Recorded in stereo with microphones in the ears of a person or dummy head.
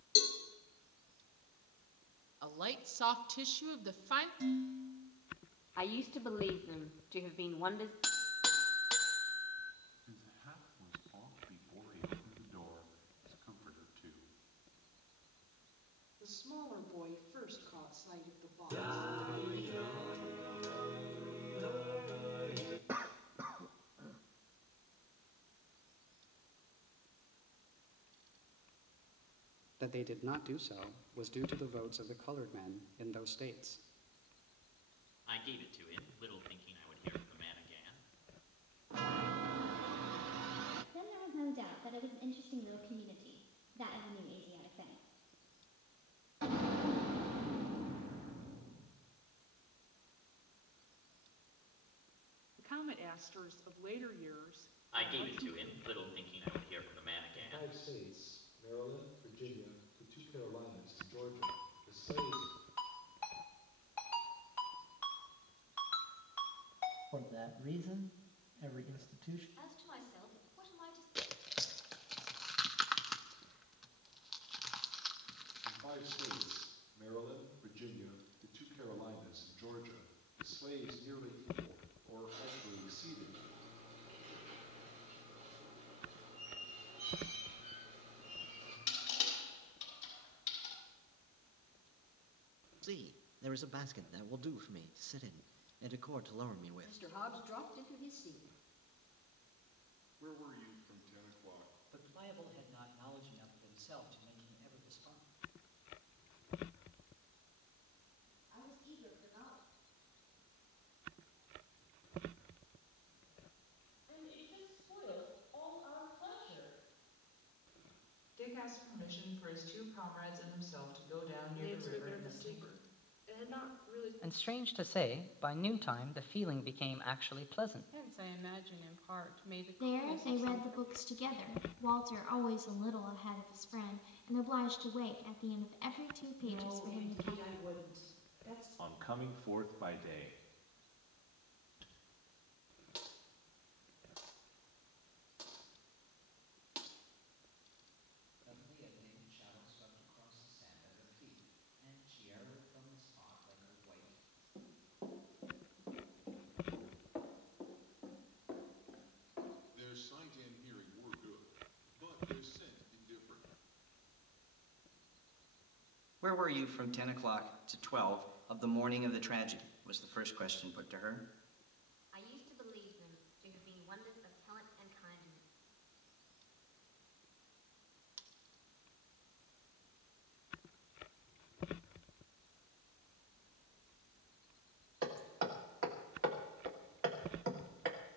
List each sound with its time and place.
0.1 s a cowbell: 60° left (ahead or behind), 2.5 m
2.4 s a woman speaking: 75° right (ahead or behind), 0.8 m
4.4 s dishes clattering: 55° right (ahead or behind), 3.5 m
5.8 s a woman speaking: 20° left (ahead or behind), 0.8 m
8.0 s a buzzer: 5° left (ahead or behind), 1.1 m
10.1 s a man speaking: 55° right (ahead or behind), 3 m
16.2 s a woman speaking: 50° right (ahead or behind), 3.5 m
18.7 s singing: 15° right (ahead or behind), 0.5 m
22.9 s a cough: 10° right (ahead or behind), 0.7 m
29.8 s a man speaking: 35° right (ahead or behind), 0.5 m
35.3 s a man speaking: 55° left (ahead or behind), 2.5 m
38.9 s a chime: 75° right (ahead or behind), 0.6 m
40.9 s a woman speaking: 30° right (ahead or behind), 2 m
46.4 s an explosion: 55° right (ahead or behind), 9.5 m
52.6 s a woman speaking: 40° right (ahead or behind), 0.6 m
54.9 s a man speaking: 5° right (ahead or behind), 4.5 m
57.3 s a man speaking: 25° left (ahead or behind), 4.5 m
61.4 s a ringtone: 15° left (ahead or behind), 4 m
67.1 s a man speaking: 35° right (ahead or behind), 1.2 m
69.6 s a woman speaking: 10° left (ahead or behind), 6 m
71.2 s tearing paper: centre (ahead or behind), 1.0 m
75.6 s a man speaking: 70° right (ahead or behind), 7 m
82.2 s a squeak: 40° right (ahead or behind), 7 m
88.9 s crushing: 45° left (ahead or behind), 6.5 m
92.8 s a man speaking: 65° right (ahead or behind), 0.6 m
96.8 s a woman speaking: 15° left (ahead or behind), 3 m
100.2 s a man speaking: 70° right (ahead or behind), 3 m
101.9 s a man speaking: 75° right (ahead or behind), 6 m
108.5 s a woman speaking: 15° right (ahead or behind), 10 m
114.1 s a woman speaking: 40° left (ahead or behind), 6.5 m
118.4 s a woman speaking: 20° left (ahead or behind), 6 m
121.5 s a woman speaking: 15° left (ahead or behind), 4.5 m
124.2 s a man speaking: 10° left (ahead or behind), 0.6 m
127.9 s a woman speaking: 25° right (ahead or behind), 0.8 m
129.8 s a woman speaking: 70° left (ahead or behind), 1.5 m
136.4 s a woman speaking: 15° right (ahead or behind), 6.5 m
138.8 s a man speaking: 65° right (ahead or behind), 1.0 m
141.8 s a dropped coin: 10° right (ahead or behind), 1.4 m
148.4 s a man speaking: 80° right, 6.5 m
154.6 s running footsteps: 30° right (ahead or behind), 3 m; by 159.5 s 10° left (ahead or behind), 9 m
159.7 s a man speaking: 40° right (ahead or behind), 3 m
166.2 s a man speaking: 85° right, 1.2 m
172.1 s a woman speaking: 65° right (ahead or behind), 4.5 m
178.2 s scissors: 10° right (ahead or behind), 0.9 m
185.0 s hammering: 55° right (ahead or behind), 1.8 m